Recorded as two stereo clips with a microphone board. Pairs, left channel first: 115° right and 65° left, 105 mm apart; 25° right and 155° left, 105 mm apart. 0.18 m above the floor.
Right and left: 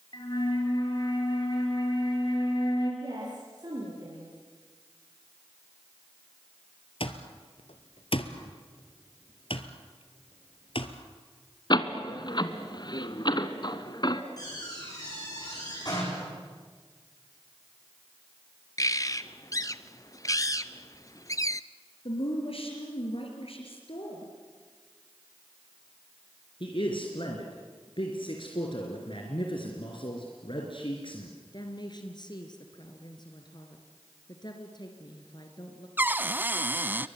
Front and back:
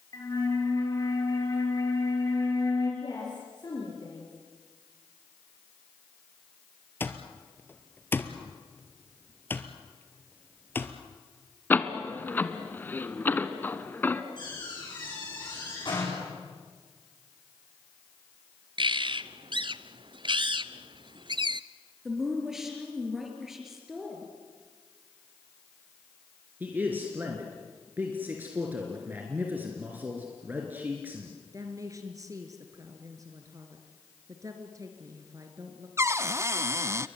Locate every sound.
0.1 s a flute: 75° right, 4 m
3.0 s a woman speaking: 20° left, 5 m
7.0 s an alarm clock: 90° right, 1.6 m
11.7 s a door slam: 90° right, 1.2 m
14.4 s a door slam: 65° right, 10 m
18.8 s a bird: 165° right, 0.6 m
22.1 s a woman speaking: 115° right, 4 m
26.6 s a man speaking: 135° right, 3 m
31.5 s a woman speaking: 150° right, 2.5 m
36.0 s a cupboard door: 120° left, 0.6 m